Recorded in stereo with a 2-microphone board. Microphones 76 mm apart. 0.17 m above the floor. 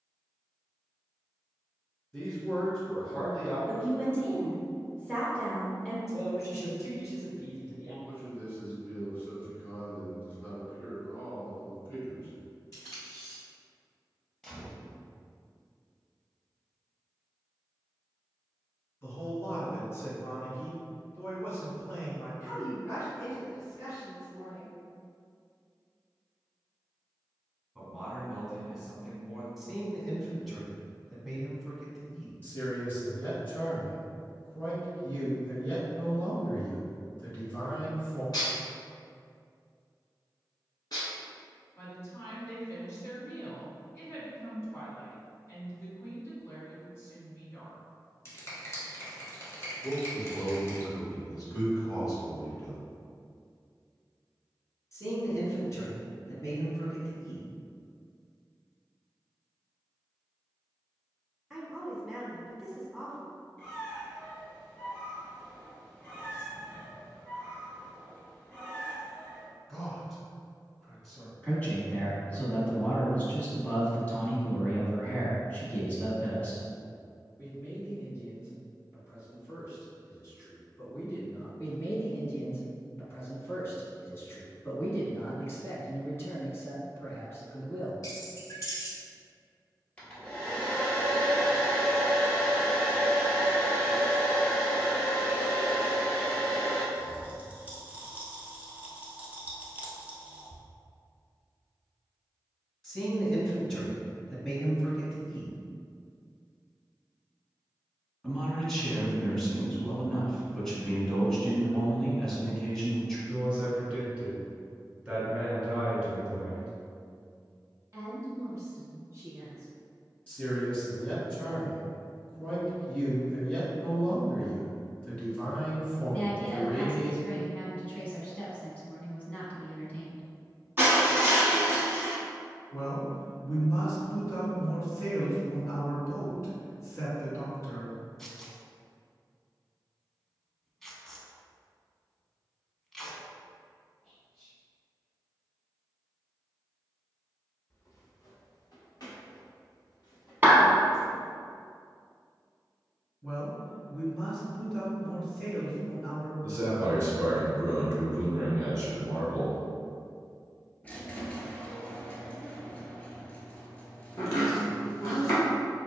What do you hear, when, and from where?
2.1 s a man speaking: 20° left (ahead or behind), 1.7 m
3.7 s a woman speaking: 10° left (ahead or behind), 1.4 m
6.1 s a man speaking: 40° left (ahead or behind), 1.8 m
8.1 s a man speaking: 15° left (ahead or behind), 1.7 m
12.7 s tape being pulled: 50° left (ahead or behind), 1.8 m
14.4 s a gunshot: 10° left (ahead or behind), 1.0 m
19.0 s a man speaking: 35° left (ahead or behind), 1.3 m
22.4 s a woman speaking: 35° left (ahead or behind), 1.9 m
27.8 s a man speaking: 5° right (ahead or behind), 1.2 m
29.6 s a man speaking: centre (ahead or behind), 1.1 m
32.4 s a man speaking: 25° left (ahead or behind), 2.0 m
38.3 s dishes clattering: 60° left (ahead or behind), 1.9 m
41.8 s a woman speaking: 35° left (ahead or behind), 1.7 m
48.2 s a finger snap: 40° left (ahead or behind), 1.2 m
49.8 s a man speaking: 50° left (ahead or behind), 1.8 m
54.9 s a man speaking: 45° left (ahead or behind), 1.6 m
61.5 s a woman speaking: 5° right (ahead or behind), 1.0 m
63.6 s a squeak: 25° left (ahead or behind), 1.4 m
69.7 s a man speaking: 10° left (ahead or behind), 1.6 m
71.4 s a man speaking: 20° left (ahead or behind), 1.1 m
77.4 s a man speaking: 35° left (ahead or behind), 1.8 m
81.6 s a man speaking: 30° left (ahead or behind), 1.2 m
88.0 s keys jangling: 50° left (ahead or behind), 1.0 m
90.0 s a hair dryer: 20° left (ahead or behind), 1.0 m
97.0 s a pop: 20° right (ahead or behind), 0.8 m
102.8 s a man speaking: 5° left (ahead or behind), 1.3 m
108.2 s a man speaking: 5° left (ahead or behind), 1.3 m
113.3 s a man speaking: 10° right (ahead or behind), 1.3 m
117.9 s a woman speaking: 35° right (ahead or behind), 1.3 m
120.3 s a man speaking: 20° left (ahead or behind), 1.8 m
126.1 s a woman speaking: 20° left (ahead or behind), 1.1 m
130.8 s crushing: 20° right (ahead or behind), 1.5 m
132.7 s a man speaking: 45° left (ahead or behind), 1.5 m
138.2 s tearing paper: 5° left (ahead or behind), 0.6 m
144.0 s whispering: 10° left (ahead or behind), 2.0 m
147.7 s footsteps: 30° left (ahead or behind), 1.1 m; by 151.2 s 75° left (ahead or behind), 3 m
150.4 s a clap: 25° right (ahead or behind), 0.9 m
153.2 s a man speaking: 5° left (ahead or behind), 1.4 m
156.4 s a man speaking: 30° right (ahead or behind), 1.3 m
160.8 s a squeak: 20° left (ahead or behind), 0.7 m
164.2 s chopping: 45° left (ahead or behind), 1.7 m